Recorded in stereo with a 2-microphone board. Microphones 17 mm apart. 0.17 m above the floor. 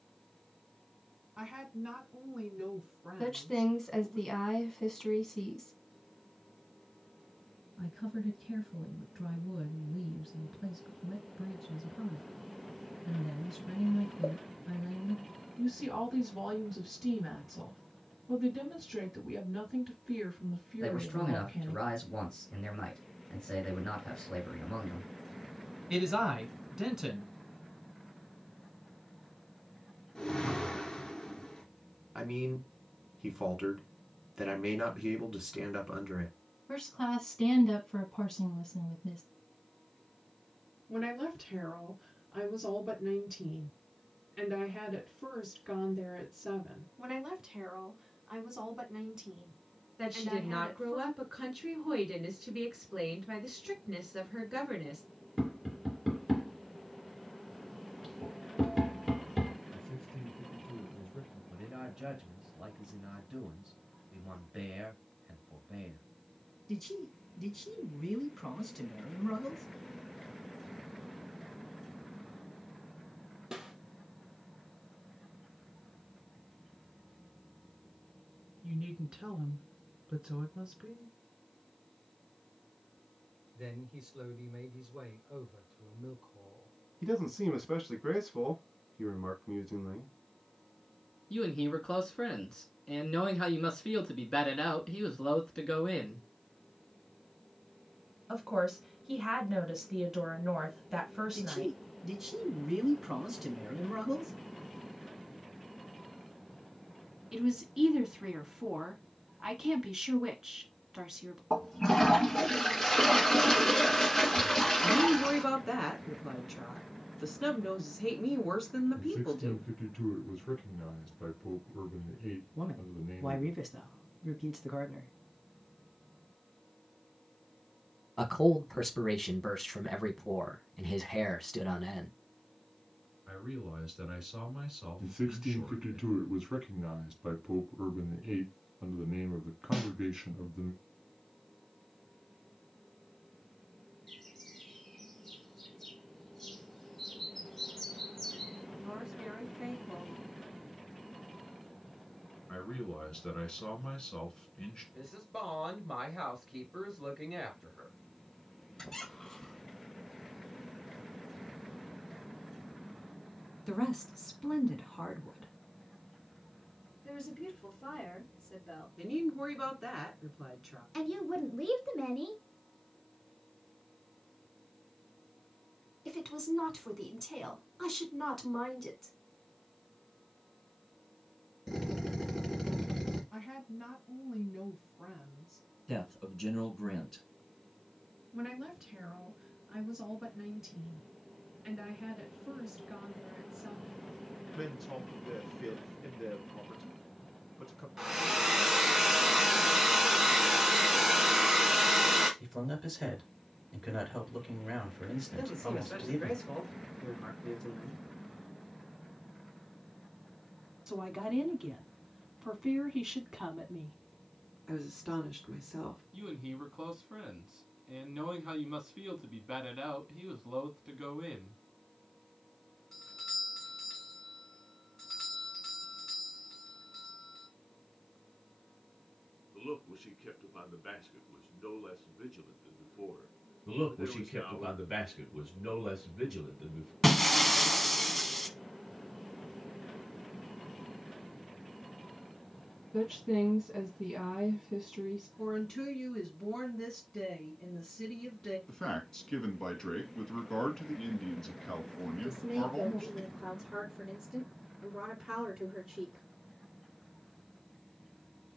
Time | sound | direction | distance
1.4 | a woman speaking | 30° right (ahead or behind) | 1.4 m
3.2 | a woman speaking | 25° left (ahead or behind) | 1.2 m
7.8 | a woman speaking | centre (ahead or behind) | 3 m
14.2 | a pop | 5° right (ahead or behind) | 2.5 m
15.6 | a woman speaking | 10° right (ahead or behind) | 2.5 m
20.8 | a man speaking | 40° left (ahead or behind) | 2.5 m
25.9 | a man speaking | 20° right (ahead or behind) | 1.6 m
30.1 | a whoosh | 45° left (ahead or behind) | 1.2 m
32.1 | a man speaking | 30° right (ahead or behind) | 2.0 m
36.7 | a woman speaking | 25° left (ahead or behind) | 1.4 m
40.9 | a woman speaking | 5° left (ahead or behind) | 2.5 m
47.0 | a woman speaking | 35° right (ahead or behind) | 1.3 m
50.0 | a woman speaking | 15° right (ahead or behind) | 2.5 m
55.4 | tapping | 5° right (ahead or behind) | 2.5 m
59.7 | a man speaking | 55° left (ahead or behind) | 2.5 m
61.5 | a man speaking | 40° right (ahead or behind) | 2.5 m
66.7 | a man speaking | 20° left (ahead or behind) | 1.6 m
73.5 | a snare drum | 35° right (ahead or behind) | 1.3 m
78.6 | a woman speaking | 45° right (ahead or behind) | 2.5 m
83.5 | a man speaking | 30° right (ahead or behind) | 2.5 m
87.0 | a man speaking | 5° left (ahead or behind) | 1.1 m
91.3 | a man speaking | 45° left (ahead or behind) | 1.7 m
98.3 | a woman speaking | 15° right (ahead or behind) | 1.7 m
101.3 | a man speaking | 10° right (ahead or behind) | 1.5 m
107.3 | a woman speaking | 20° right (ahead or behind) | 2 m
111.5 | a toilet flushing | 30° left (ahead or behind) | 1.7 m
114.8 | a woman speaking | 5° left (ahead or behind) | 1.4 m
119.0 | a man speaking | 20° left (ahead or behind) | 1.7 m
122.5 | a man speaking | centre (ahead or behind) | 1.3 m
128.2 | a man speaking | 20° left (ahead or behind) | 1.0 m
133.3 | a man speaking | 20° right (ahead or behind) | 2.5 m
135.0 | a man speaking | 30° right (ahead or behind) | 1.5 m
139.7 | a snare drum | centre (ahead or behind) | 3 m
144.1 | a bird | 15° left (ahead or behind) | 1.2 m
148.8 | a woman speaking | 25° right (ahead or behind) | 1.4 m
152.5 | a man speaking | 50° left (ahead or behind) | 2.0 m
154.9 | a woman speaking | 5° right (ahead or behind) | 2.5 m
158.8 | a squeak | 40° left (ahead or behind) | 1.7 m
163.7 | a woman speaking | 30° left (ahead or behind) | 2.0 m
167.1 | a woman speaking | 55° left (ahead or behind) | 1.9 m
169.0 | a woman speaking | 5° left (ahead or behind) | 2.5 m
170.9 | a woman speaking | 20° left (ahead or behind) | 1.7 m
176.1 | a woman speaking | 15° left (ahead or behind) | 2 m
181.7 | a drill | 5° left (ahead or behind) | 2 m
183.3 | a woman speaking | 15° left (ahead or behind) | 1.6 m
185.9 | a man speaking | 15° left (ahead or behind) | 2.5 m
188.3 | a woman speaking | 20° right (ahead or behind) | 2.5 m
194.6 | a man speaking | 10° left (ahead or behind) | 1.6 m
198.0 | a hair dryer | 20° right (ahead or behind) | 1.7 m
202.4 | a man speaking | 5° right (ahead or behind) | 2.5 m
205.3 | a man speaking | 45° left (ahead or behind) | 2 m
210.9 | a woman speaking | 20° right (ahead or behind) | 1.3 m
214.7 | a woman speaking | 10° left (ahead or behind) | 1.9 m
216.1 | a man speaking | 30° right (ahead or behind) | 1.1 m
222.9 | a doorbell | 20° left (ahead or behind) | 2.5 m
229.5 | a man speaking | centre (ahead or behind) | 1.5 m
233.7 | a man speaking | centre (ahead or behind) | 2.5 m
237.0 | breaking glass | 10° left (ahead or behind) | 0.6 m
242.9 | a woman speaking | 5° right (ahead or behind) | 1.7 m
245.4 | a woman speaking | 35° left (ahead or behind) | 1.9 m
248.7 | a man speaking | 35° left (ahead or behind) | 1.7 m
252.2 | a woman speaking | 30° right (ahead or behind) | 2 m